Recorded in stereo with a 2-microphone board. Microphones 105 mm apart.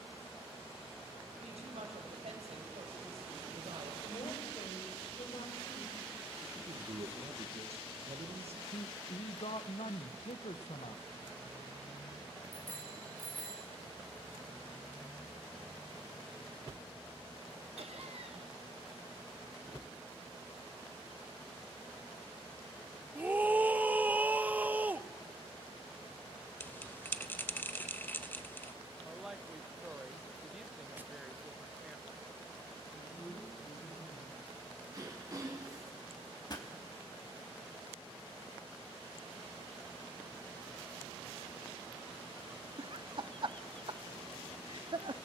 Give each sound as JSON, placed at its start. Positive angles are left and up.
{"t": 1.4, "sound": "a woman speaking", "side_deg": -85, "distance_m": 6.5}
{"t": 4.0, "sound": "a woman speaking", "side_deg": 65, "distance_m": 5.0}
{"t": 6.5, "sound": "a man speaking", "side_deg": -70, "distance_m": 1.9}
{"t": 8.7, "sound": "a man speaking", "side_deg": 75, "distance_m": 0.9}
{"t": 12.5, "sound": "a bicycle bell", "side_deg": 15, "distance_m": 7.0}
{"t": 17.8, "sound": "laughter", "side_deg": -75, "distance_m": 2.5}
{"t": 23.1, "sound": "a scream", "side_deg": -15, "distance_m": 0.7}
{"t": 26.6, "sound": "a bell", "side_deg": 20, "distance_m": 0.8}
{"t": 29.0, "sound": "a woman speaking", "side_deg": -5, "distance_m": 0.8}
{"t": 31.0, "sound": "tapping", "side_deg": -15, "distance_m": 0.8}
{"t": 32.9, "sound": "a woman speaking", "side_deg": 80, "distance_m": 9.0}
{"t": 34.9, "sound": "throat clearing", "side_deg": -30, "distance_m": 3.0}
{"t": 36.5, "sound": "a pop", "side_deg": 40, "distance_m": 2.5}
{"t": 42.8, "sound": "laughter", "side_deg": -50, "distance_m": 0.8}